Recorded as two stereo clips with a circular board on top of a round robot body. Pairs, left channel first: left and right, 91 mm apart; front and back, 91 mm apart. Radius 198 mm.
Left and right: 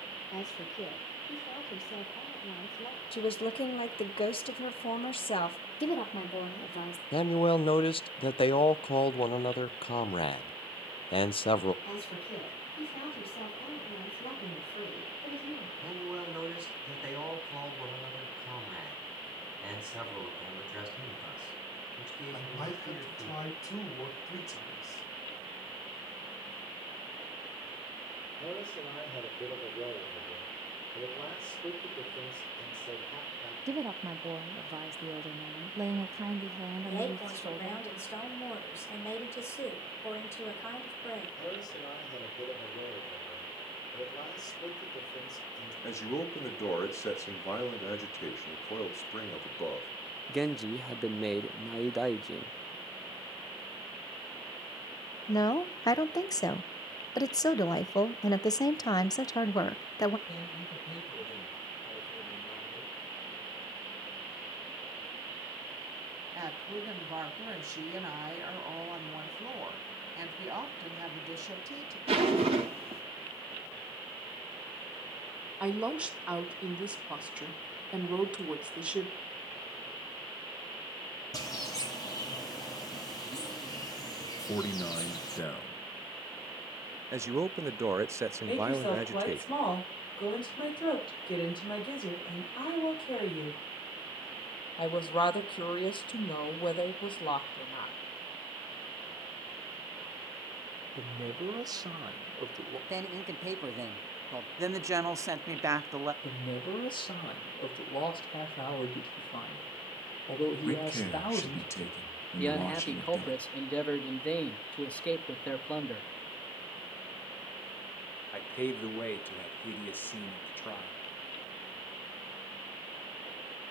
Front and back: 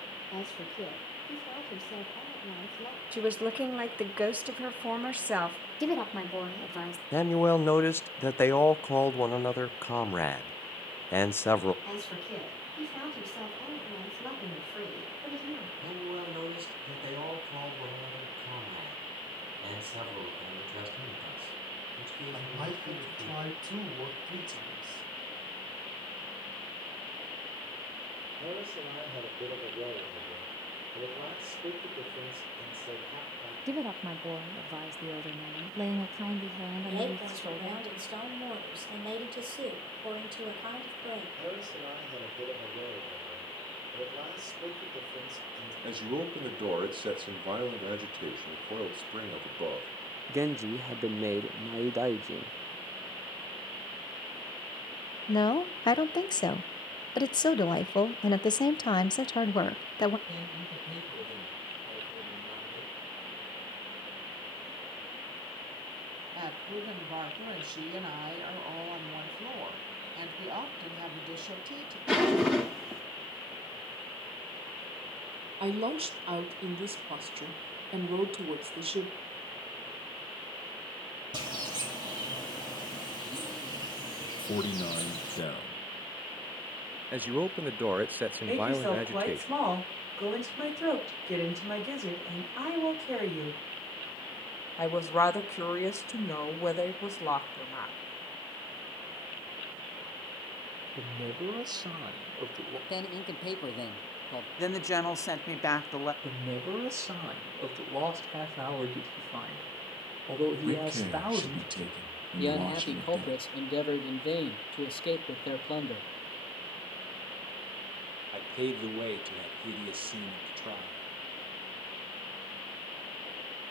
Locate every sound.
0.3 s a woman speaking: 50° left, 1.8 m
3.1 s a woman speaking: 105° left, 1.5 m
5.8 s a woman speaking: 85° left, 2.5 m
7.1 s a man speaking: 65° left, 0.5 m
11.8 s a woman speaking: 90° left, 6.5 m
15.8 s a man speaking: 170° right, 5.5 m
22.3 s a man speaking: 145° left, 7.5 m
28.4 s a man speaking: 165° left, 6.5 m
33.7 s a woman speaking: 135° right, 0.7 m
36.9 s a woman speaking: 155° left, 5 m
41.4 s a man speaking: 135° left, 4.5 m
45.8 s a man speaking: 150° left, 2.0 m
50.3 s a man speaking: straight behind, 0.5 m
55.3 s a woman speaking: 40° left, 0.7 m
60.3 s a man speaking: 140° left, 9.5 m
66.3 s a woman speaking: 155° right, 2 m
72.1 s a zipper: 100° right, 0.7 m
75.6 s a woman speaking: 170° right, 1.7 m
81.3 s a bird: 140° left, 9 m
84.4 s a man speaking: 30° left, 1.0 m
87.1 s a man speaking: 120° right, 0.6 m
88.5 s a woman speaking: 125° left, 7 m
94.8 s a woman speaking: 60° left, 1.5 m
101.0 s a man speaking: 135° right, 1.0 m
102.9 s a man speaking: 30° right, 0.8 m
104.6 s a woman speaking: 45° right, 0.9 m
106.2 s a man speaking: 120° left, 2.5 m
110.7 s a man speaking: 150° left, 2 m
112.4 s a man speaking: 15° left, 1.1 m
118.3 s a man speaking: 160° left, 1.3 m